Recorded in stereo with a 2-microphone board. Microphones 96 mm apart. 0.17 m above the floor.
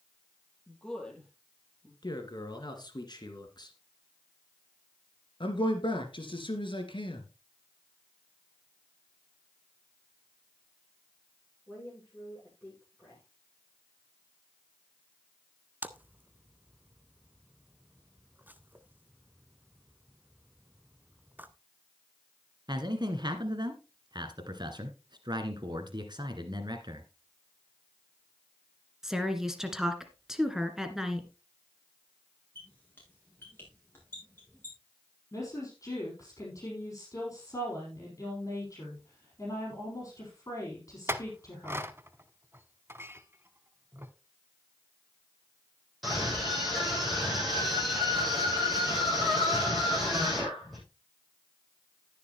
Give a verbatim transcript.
Good. Dear girl, how sweet she looks. I'm going back just as soon as I can. William drew a deep breath. Has anything happened to them? Asked the professor, striding towards the excited Ned Rector. Sarah used to talk to her at night. Missus Jukes continues still sullen and ill-natured, and I am almost afraid to speak to her.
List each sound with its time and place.
0.7 s a woman speaking: 10° left (ahead or behind), 4 m
2.0 s a man speaking: 50° left (ahead or behind), 2.5 m
5.4 s a man speaking: 60° left (ahead or behind), 2.5 m
11.7 s a woman speaking: 15° left (ahead or behind), 8.5 m
15.8 s a splash: 20° right (ahead or behind), 0.6 m
22.7 s a man speaking: 50° right (ahead or behind), 1.8 m
29.0 s a woman speaking: 5° right (ahead or behind), 1.8 m
32.5 s a squeak: 25° left (ahead or behind), 6 m
35.3 s a woman speaking: 35° left (ahead or behind), 6 m
41.1 s a clink: 25° right (ahead or behind), 0.6 m
46.0 s a scream: centre (ahead or behind), 7.5 m